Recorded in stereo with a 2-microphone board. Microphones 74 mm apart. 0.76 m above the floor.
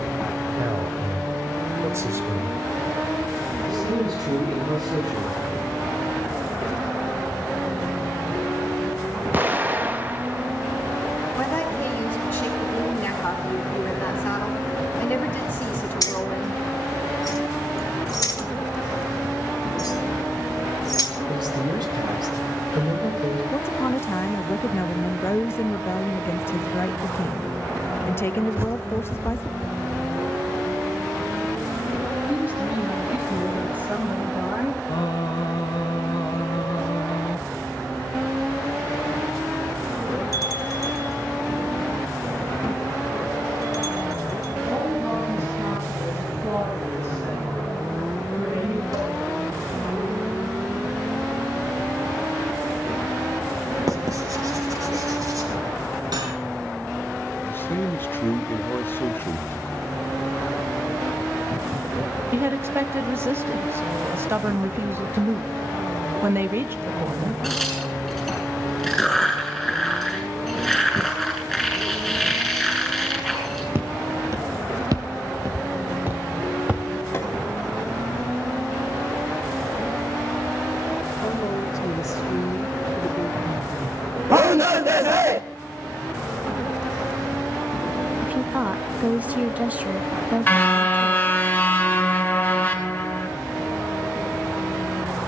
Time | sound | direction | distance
0.6 | a man speaking | 40° right (ahead or behind) | 2.5 m
3.6 | a man speaking | 70° right (ahead or behind) | 9 m
9.3 | an explosion | 25° right (ahead or behind) | 1.1 m
11.3 | a woman speaking | 25° left (ahead or behind) | 6 m
16.0 | keys jangling | 55° left (ahead or behind) | 2.5 m
21.3 | a man speaking | 75° right (ahead or behind) | 4 m
23.5 | a woman speaking | 35° left (ahead or behind) | 0.6 m
28.6 | a bird | 30° right (ahead or behind) | 2 m
32.3 | a woman speaking | 25° right (ahead or behind) | 6 m
34.9 | singing | 75° left (ahead or behind) | 2.5 m
40.3 | a bell | 50° left (ahead or behind) | 3 m
44.7 | a woman speaking | 40° right (ahead or behind) | 7.5 m
48.9 | dishes clattering | 60° right (ahead or behind) | 7 m
53.9 | writing | 50° right (ahead or behind) | 3 m
56.1 | cutlery clinking | 70° right (ahead or behind) | 5 m
57.4 | a man speaking | 30° left (ahead or behind) | 0.9 m
62.3 | a woman speaking | 35° right (ahead or behind) | 1.1 m
67.4 | a crack | centre (ahead or behind) | 7 m
73.8 | footsteps | 35° right (ahead or behind) | 2 m
77.1 | a pop | 35° left (ahead or behind) | 4.5 m
81.2 | a woman speaking | 45° left (ahead or behind) | 1.5 m
84.3 | a shout | 40° right (ahead or behind) | 0.8 m
88.2 | a woman speaking | 20° right (ahead or behind) | 0.7 m
90.5 | a car horn | 20° left (ahead or behind) | 3 m